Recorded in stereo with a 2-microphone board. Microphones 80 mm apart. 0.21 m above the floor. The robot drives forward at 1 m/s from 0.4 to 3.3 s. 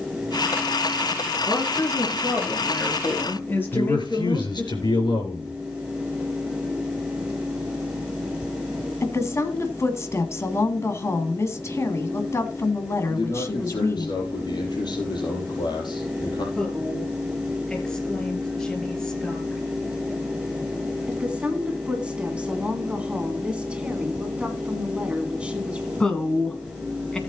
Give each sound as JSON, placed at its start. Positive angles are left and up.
{"t": 1.4, "sound": "a woman speaking", "side_deg": 40, "distance_m": 2.5}
{"t": 3.7, "sound": "a man speaking", "side_deg": 70, "distance_m": 4.0}
{"t": 9.0, "sound": "a woman speaking", "side_deg": 35, "distance_m": 2.0}
{"t": 13.1, "sound": "a man speaking", "side_deg": 65, "distance_m": 5.5}
{"t": 16.6, "sound": "a woman speaking", "side_deg": 10, "distance_m": 3.5}
{"t": 21.1, "sound": "a woman speaking", "side_deg": -15, "distance_m": 2.0}
{"t": 26.0, "sound": "a woman speaking", "side_deg": 10, "distance_m": 1.7}